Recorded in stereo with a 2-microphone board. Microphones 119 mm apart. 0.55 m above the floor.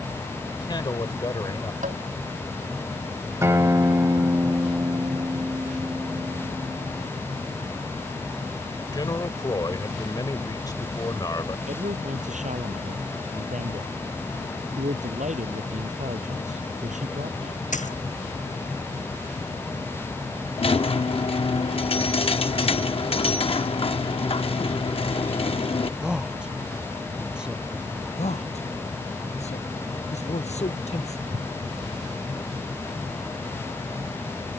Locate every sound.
0.5 s a man speaking: 35° left (ahead or behind)
1.8 s tapping: 90° right
3.4 s a guitar: 25° right (ahead or behind)
8.9 s a man speaking: 30° left (ahead or behind)
11.7 s a man speaking: 70° right (ahead or behind)
17.7 s a splash: 75° left (ahead or behind)
20.6 s a squeak: 50° left (ahead or behind)
26.0 s a man speaking: 5° right (ahead or behind)
28.2 s a man speaking: 60° left (ahead or behind)
31.3 s a whoosh: 80° right